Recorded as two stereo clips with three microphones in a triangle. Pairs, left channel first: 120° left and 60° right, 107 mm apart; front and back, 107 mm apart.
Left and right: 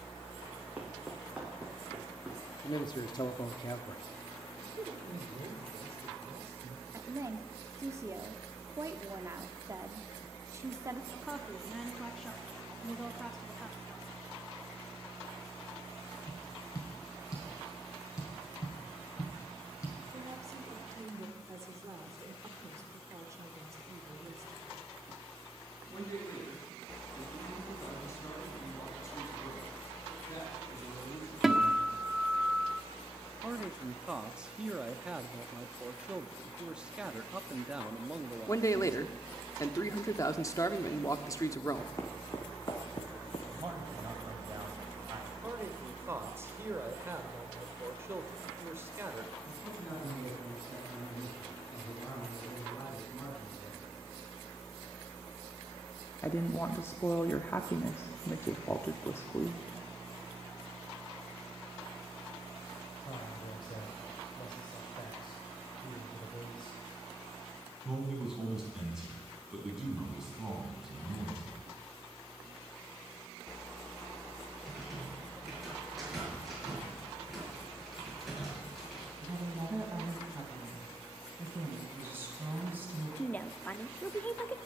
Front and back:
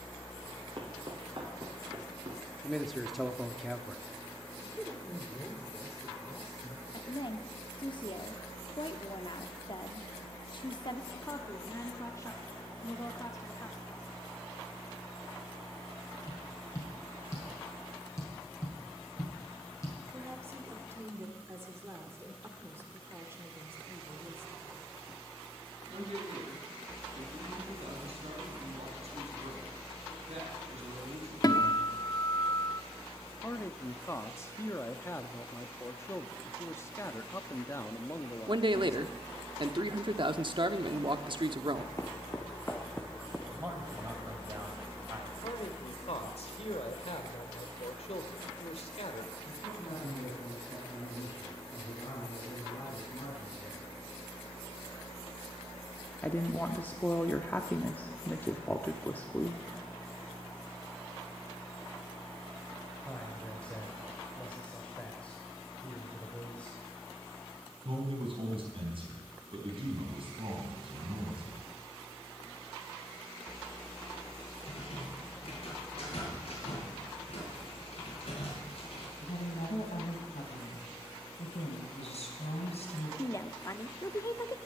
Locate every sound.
0.8 s footsteps: 135° right, 5 m; by 2.4 s 145° right, 6.5 m
2.6 s a man speaking: 90° left, 0.9 m
4.6 s a man speaking: 85° right, 2.5 m
6.9 s a woman speaking: 5° right, 1.3 m
11.1 s a woman speaking: 35° left, 0.9 m
16.3 s tapping: 60° left, 5.5 m
20.1 s a woman speaking: 115° right, 1.9 m
25.9 s a man speaking: 175° right, 5.5 m
31.4 s a guitar: 25° left, 1.1 m
33.4 s a man speaking: 10° left, 0.6 m
38.5 s a man speaking: 170° left, 1.0 m
42.0 s footsteps: 55° left, 2 m; by 43.4 s 90° left, 1.8 m
43.5 s a man speaking: 120° right, 4 m
45.4 s a man speaking: 5° left, 1.8 m
49.5 s a man speaking: 40° left, 5.5 m
56.2 s a woman speaking: 65° left, 0.9 m
63.0 s a man speaking: 80° left, 3.5 m
67.8 s a man speaking: 145° right, 4.5 m
74.7 s a rattle: 30° left, 7 m
79.2 s a woman speaking: 10° left, 4 m
83.2 s a woman speaking: 50° left, 0.8 m